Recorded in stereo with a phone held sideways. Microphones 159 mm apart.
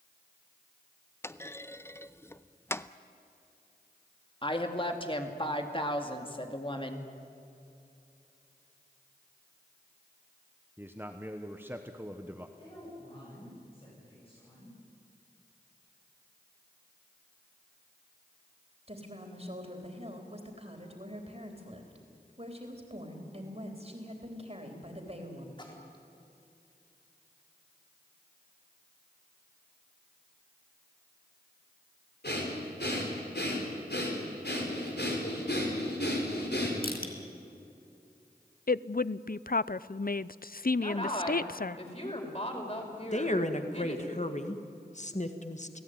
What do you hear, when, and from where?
1.2 s a clunk: 15° left (ahead or behind), 0.6 m
4.4 s a woman speaking: 30° left (ahead or behind), 2.5 m
10.8 s a man speaking: 15° right (ahead or behind), 1.1 m
12.6 s a woman speaking: 35° left (ahead or behind), 9.5 m
18.9 s a woman speaking: 40° right (ahead or behind), 3.5 m
25.6 s a splash: 25° left (ahead or behind), 4 m
32.2 s breathing: 90° left, 5 m
36.8 s crushing: 65° left (ahead or behind), 3 m
38.7 s a woman speaking: 60° left (ahead or behind), 0.5 m
40.8 s a woman speaking: 40° left (ahead or behind), 5 m
43.1 s a woman speaking: 45° left (ahead or behind), 1.7 m